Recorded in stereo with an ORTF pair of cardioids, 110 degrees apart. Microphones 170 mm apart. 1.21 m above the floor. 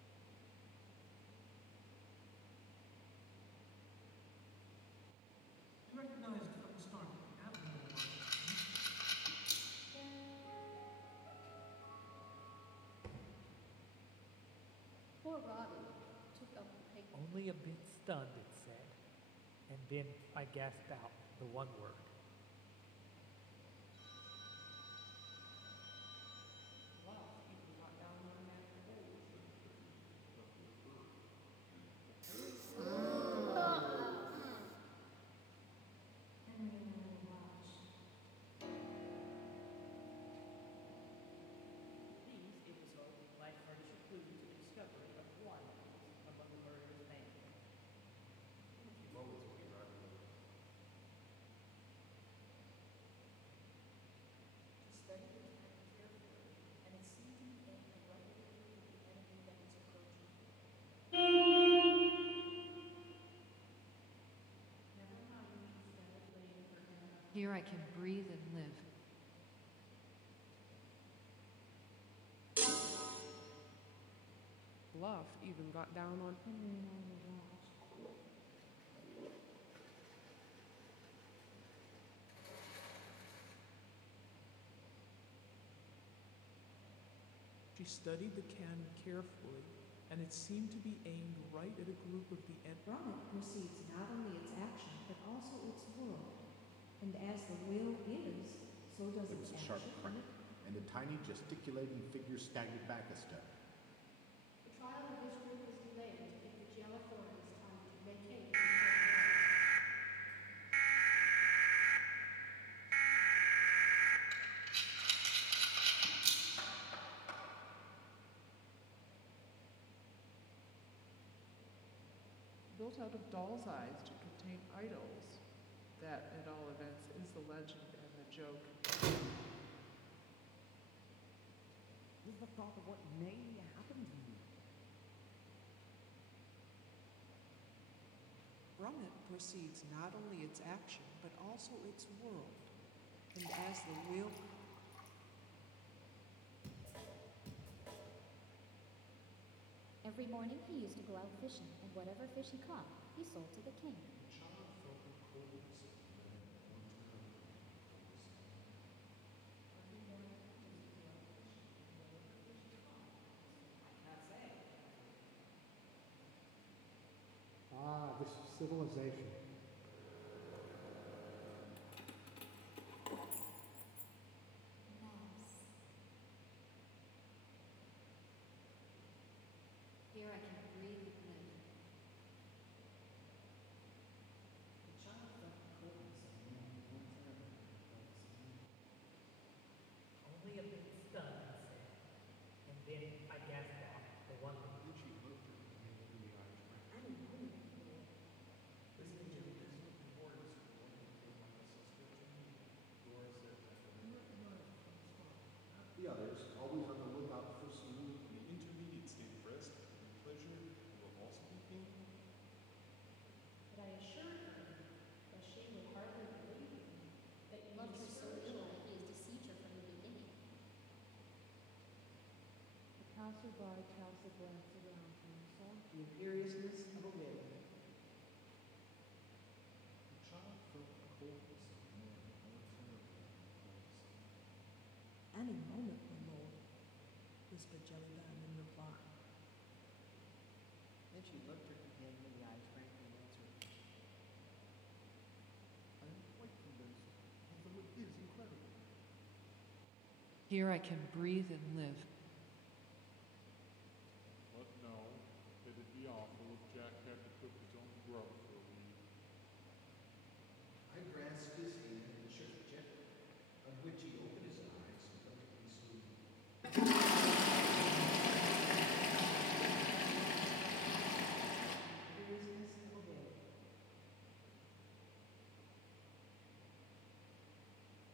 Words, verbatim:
Recognized from the start at Poor Robbie took up the paper. Only a bit stunned, it said. And then I gasped out the one word. Here I can breathe and live. Bluff even got down on him. She studied the cannon carefully, and it seemed to be aimed right at a group of the enemies. From it proceeds not only its action, but also its world. And as the will is, so does its action. It was a sharp crack, and the tiny gesticulating figure staggered back a step. The trial of this group is delayed to give the jail authorities time to vacate the built out of doll's eyes to contain idols. That, at all events, is the legend and the joke. This is the thought of what may happen to you. From it proceeds not only its action, but also its world. And as the will... Every morning he used to go out fishing, and whatever fish he caught, he sold to the king. Ah, this is civilization. Nice. Here I can breathe and live. The child felt the coldness of the man one terrible. Only a bit stunned, I said. And then I gasped out the one word. She looked at me through the eyes. I don't know. Listening to this report is one that feel like a sister to me. Dora said that the others, always on the lookout for some new in the intermediate state of rest and pleasure will also be painful. But I assured her that she would hardly believe me, that you loved her so little that he has deceived her from the beginning. The passerby casts a glance around him, saw the imperiousness of a wind. The child felt the coldness of man more terrible than Any moment, my lord, whispered Jellyband in reply. Then she looked her companion in the eyes, frankly answered. I am quite convinced, although it is incredible. Here I can breathe and live. But no, it'd be awful if Jack had to cook his own grub for a week. I grasped his hand and shook it gently, on which he opened his eyes and looked at me sweetly.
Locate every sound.
5.9 s a man speaking: straight ahead, 4.5 m
7.5 s breathing: 20° left, 1.6 m
9.9 s a piano: 40° left, 4 m
13.0 s a thud: 20° right, 2.5 m
15.2 s a woman speaking: 5° right, 2 m
17.1 s a man speaking: 30° right, 0.5 m
23.9 s a phone ringing: 25° left, 6 m
27.0 s a woman speaking: 40° left, 2.5 m
28.7 s a man speaking: 50° left, 1.9 m
32.2 s a gasp: 20° right, 0.7 m
36.5 s a woman speaking: 60° left, 5 m
38.6 s a piano: 30° left, 2 m
42.2 s a man speaking: 65° left, 1.6 m
48.8 s a man speaking: 15° left, 4 m
54.8 s a woman speaking: 20° right, 3 m
61.1 s a car horn: 70° left, 3 m
64.9 s a woman speaking: 40° left, 4 m
67.3 s a woman speaking: 5° right, 0.7 m
72.6 s a chime: 10° right, 1.0 m
74.9 s a woman speaking: 60° left, 0.5 m
76.5 s a woman speaking: 35° left, 0.8 m
77.8 s a toilet flushing: 5° right, 1.0 m
82.2 s a sliding door: 65° left, 1.2 m
87.8 s a woman speaking: 65° left, 0.8 m
92.9 s a woman speaking: 50° left, 1.2 m
99.3 s a man speaking: 25° right, 1.0 m
104.7 s a woman speaking: 45° left, 4.5 m
108.5 s an alarm: 60° right, 0.9 m
114.3 s breathing: 35° right, 2.5 m
116.6 s knocking: 45° left, 4 m
122.7 s a woman speaking: straight ahead, 1.4 m
128.8 s a door slam: 70° right, 0.8 m
132.2 s a man speaking: 55° left, 0.6 m
138.8 s a woman speaking: 55° right, 0.7 m
143.3 s a splash: 25° left, 1.1 m
146.6 s a man speaking: 10° right, 0.9 m
150.0 s a woman speaking: 25° right, 1.0 m
154.2 s a man speaking: 45° left, 4.5 m
159.8 s a woman speaking: 25° left, 5.5 m
163.8 s a man speaking: 65° left, 4 m
167.7 s a man speaking: 50° right, 0.9 m
169.8 s a microwave: 20° right, 3 m
171.8 s keys jangling: 35° left, 1.0 m
174.9 s a woman speaking: 15° left, 5 m
180.1 s a woman speaking: 30° left, 3 m
184.9 s a man speaking: 45° left, 2.5 m
190.2 s a man speaking: 20° left, 5.5 m
194.8 s a man speaking: 45° right, 2.5 m
196.9 s a woman speaking: 10° right, 4 m
198.9 s a man speaking: 45° left, 4.5 m
204.0 s a man speaking: 55° right, 1.8 m
206.0 s a man speaking: 25° right, 2.0 m
208.2 s a man speaking: 40° left, 2 m
213.7 s a woman speaking: 40° left, 4.5 m
217.7 s a woman speaking: 25° left, 2.5 m
223.0 s a woman speaking: 25° right, 0.8 m
225.9 s a woman speaking: 30° left, 2.5 m
230.1 s a man speaking: straight ahead, 2.5 m
235.3 s a woman speaking: 30° left, 1.2 m
241.1 s a man speaking: 25° left, 1.6 m
243.6 s a camera shutter: 55° right, 1.4 m
246.0 s a man speaking: 25° left, 1.6 m
250.5 s a woman speaking: 40° right, 0.5 m
254.5 s a man speaking: 35° left, 1.1 m
260.9 s a man speaking: 60° left, 4.5 m
266.6 s a toilet flushing: 50° left, 1.5 m
271.9 s a woman speaking: 35° right, 2.5 m